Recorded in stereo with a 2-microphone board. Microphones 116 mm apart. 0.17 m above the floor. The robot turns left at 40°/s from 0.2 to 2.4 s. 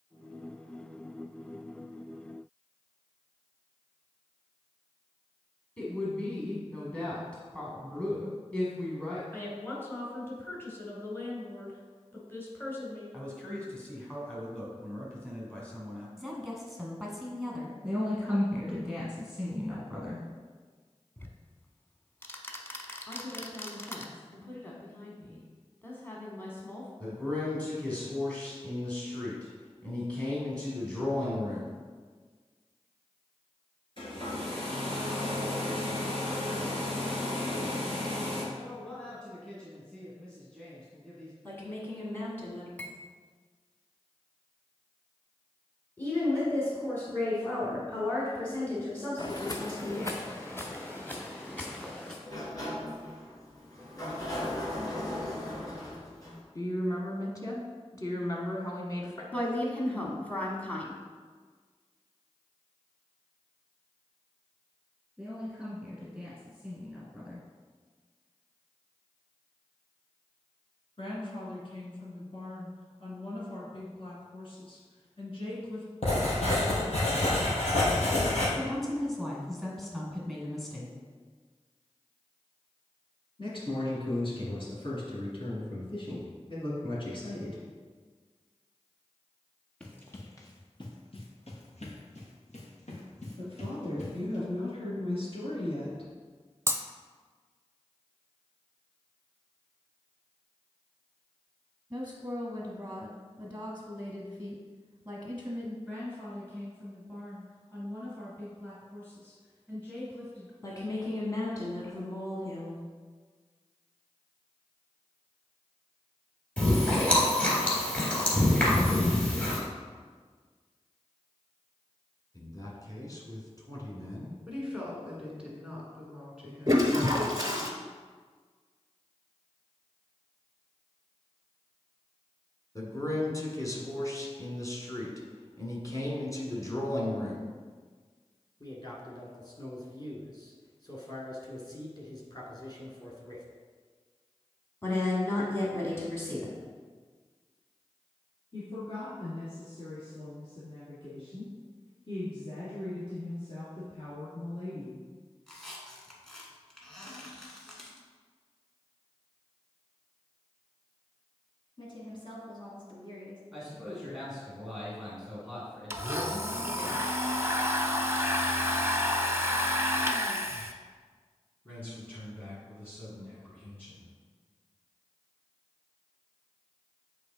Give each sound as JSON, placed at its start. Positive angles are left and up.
{"t": 5.8, "sound": "a woman speaking", "side_deg": 10, "distance_m": 1.2}
{"t": 9.3, "sound": "a woman speaking", "side_deg": 20, "distance_m": 2.0}
{"t": 13.1, "sound": "a man speaking", "side_deg": 10, "distance_m": 2.0}
{"t": 16.2, "sound": "a woman speaking", "side_deg": 0, "distance_m": 1.4}
{"t": 17.8, "sound": "a woman speaking", "side_deg": -5, "distance_m": 1.6}
{"t": 21.2, "sound": "ticking", "side_deg": 20, "distance_m": 0.6}
{"t": 23.1, "sound": "a woman speaking", "side_deg": 20, "distance_m": 1.0}
{"t": 27.0, "sound": "a man speaking", "side_deg": 15, "distance_m": 1.3}
{"t": 34.0, "sound": "a hair dryer", "side_deg": 45, "distance_m": 2.5}
{"t": 38.5, "sound": "a man speaking", "side_deg": 10, "distance_m": 1.7}
{"t": 41.4, "sound": "a woman speaking", "side_deg": 20, "distance_m": 1.8}
{"t": 42.8, "sound": "cutlery clinking", "side_deg": 15, "distance_m": 0.7}
{"t": 46.0, "sound": "a woman speaking", "side_deg": 20, "distance_m": 1.4}
{"t": 49.2, "sound": "footsteps", "side_deg": 40, "distance_m": 0.7}
{"t": 52.2, "sound": "a sliding door", "side_deg": 35, "distance_m": 1.6}
{"t": 56.5, "sound": "a woman speaking", "side_deg": 30, "distance_m": 1.2}
{"t": 59.3, "sound": "a woman speaking", "side_deg": 15, "distance_m": 1.0}
{"t": 65.2, "sound": "a woman speaking", "side_deg": 0, "distance_m": 1.8}
{"t": 71.0, "sound": "a woman speaking", "side_deg": 55, "distance_m": 2.5}
{"t": 76.0, "sound": "writing", "side_deg": 75, "distance_m": 2.5}
{"t": 78.6, "sound": "a woman speaking", "side_deg": 0, "distance_m": 1.3}
{"t": 83.4, "sound": "a man speaking", "side_deg": 50, "distance_m": 2.5}
{"t": 89.8, "sound": "running footsteps", "side_deg": 10, "distance_m": 1.6}
{"t": 93.4, "sound": "a woman speaking", "side_deg": 60, "distance_m": 2.5}
{"t": 96.7, "sound": "breaking glass", "side_deg": -25, "distance_m": 0.5}
{"t": 101.9, "sound": "a woman speaking", "side_deg": -15, "distance_m": 1.1}
{"t": 105.9, "sound": "a woman speaking", "side_deg": 10, "distance_m": 1.8}
{"t": 110.6, "sound": "a woman speaking", "side_deg": 30, "distance_m": 1.1}
{"t": 116.6, "sound": "chewing", "side_deg": 15, "distance_m": 2.0}
{"t": 122.3, "sound": "a man speaking", "side_deg": 35, "distance_m": 1.7}
{"t": 124.5, "sound": "a woman speaking", "side_deg": -5, "distance_m": 2.0}
{"t": 126.7, "sound": "a toilet flushing", "side_deg": -35, "distance_m": 0.9}
{"t": 132.8, "sound": "a man speaking", "side_deg": 30, "distance_m": 1.5}
{"t": 138.6, "sound": "a man speaking", "side_deg": 35, "distance_m": 1.7}
{"t": 144.8, "sound": "a woman speaking", "side_deg": 25, "distance_m": 1.4}
{"t": 148.5, "sound": "a woman speaking", "side_deg": 55, "distance_m": 2.0}
{"t": 155.5, "sound": "a squeak", "side_deg": 5, "distance_m": 1.4}
{"t": 161.8, "sound": "a woman speaking", "side_deg": 45, "distance_m": 2.0}
{"t": 163.5, "sound": "a man speaking", "side_deg": 0, "distance_m": 1.9}
{"t": 165.9, "sound": "a blender", "side_deg": -25, "distance_m": 0.5}
{"t": 171.7, "sound": "a man speaking", "side_deg": 15, "distance_m": 1.8}